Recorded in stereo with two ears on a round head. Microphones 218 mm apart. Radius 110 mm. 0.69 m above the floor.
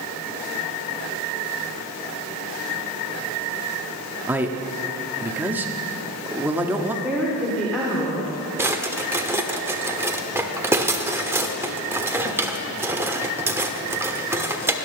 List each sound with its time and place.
4.3 s a man speaking: 10° right (ahead or behind), 1.2 m
7.0 s a woman speaking: centre (ahead or behind), 2 m
8.6 s a drawer: 10° right (ahead or behind), 1.0 m